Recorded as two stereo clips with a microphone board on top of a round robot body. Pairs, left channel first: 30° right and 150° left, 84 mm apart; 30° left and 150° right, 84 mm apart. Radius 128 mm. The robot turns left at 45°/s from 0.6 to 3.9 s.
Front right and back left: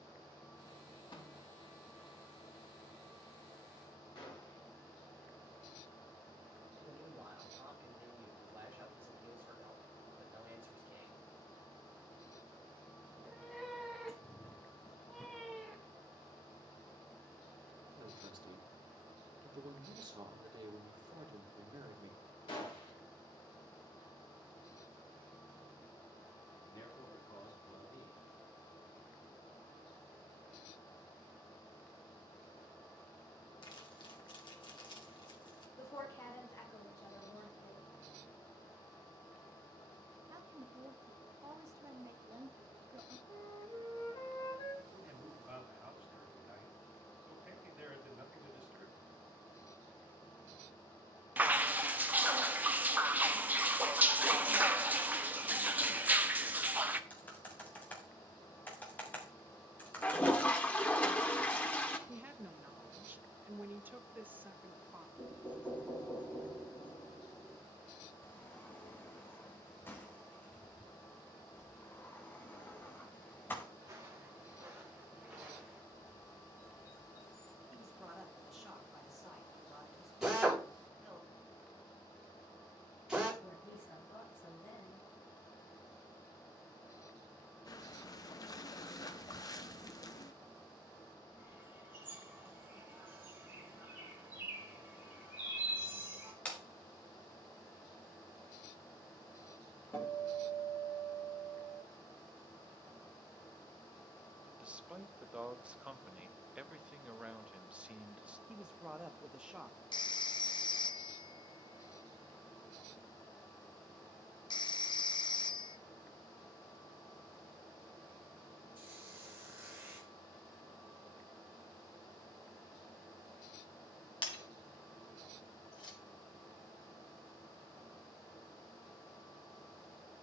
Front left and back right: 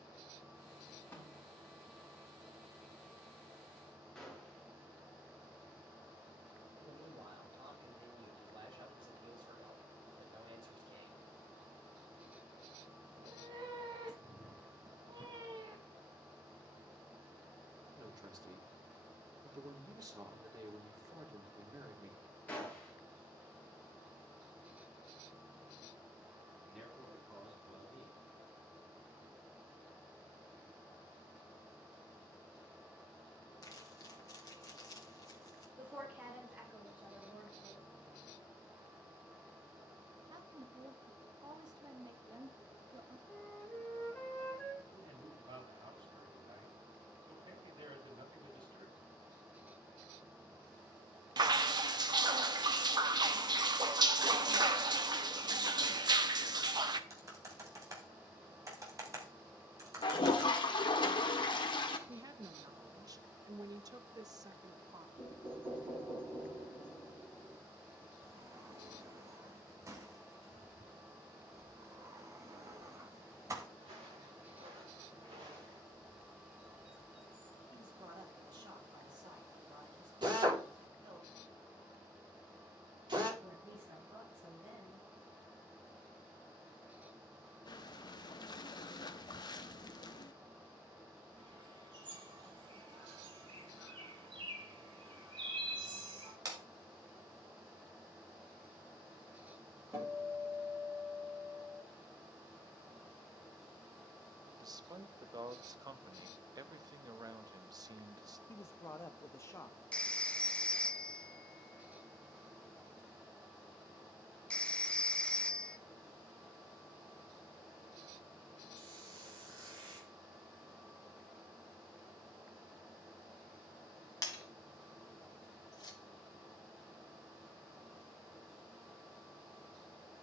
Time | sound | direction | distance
1.1 | a snare drum | 30° right | 4.5 m
4.2 | a gunshot | 55° right | 3 m
6.8 | a man speaking | 145° right | 5 m
13.1 | a cat meowing | 120° right | 1.6 m
17.9 | a man speaking | 170° left | 2.5 m
22.5 | a gunshot | 40° right | 4 m
26.6 | a man speaking | 65° right | 6.5 m
33.6 | crumpling | 15° right | 2.5 m
35.8 | a woman speaking | 80° right | 3 m
40.3 | a woman speaking | 170° right | 1.8 m
43.3 | a flute | 50° right | 2.5 m
44.8 | a man speaking | 135° right | 7 m
51.4 | dripping | 145° right | 1.0 m
57.1 | typing on a keyboard | 100° right | 3 m
60.0 | a toilet flushing | 40° left | 1.5 m
62.1 | a woman speaking | 150° right | 1.0 m
65.2 | knocking | 125° right | 9 m
68.2 | a sliding door | 95° right | 1.3 m
73.8 | footsteps | 160° right | 3.5 m
75.9 | a bird | 60° right | 6.5 m
77.7 | a man speaking | 125° right | 4.5 m
80.2 | a drill | 125° right | 7.5 m
83.4 | a woman speaking | 90° right | 5.5 m
87.7 | breathing | 5° left | 0.9 m
91.3 | a bird | 140° right | 5 m
96.5 | breaking glass | 105° right | 2.5 m
99.9 | a guitar | 90° right | 8.5 m
104.5 | a man speaking | 140° right | 0.8 m
108.5 | a man speaking | 75° left | 0.7 m
109.9 | a phone ringing | 45° right | 0.6 m
118.8 | a squeak | 140° right | 5.5 m
124.2 | breaking glass | 20° right | 2.5 m
125.7 | keys jangling | 5° right | 2 m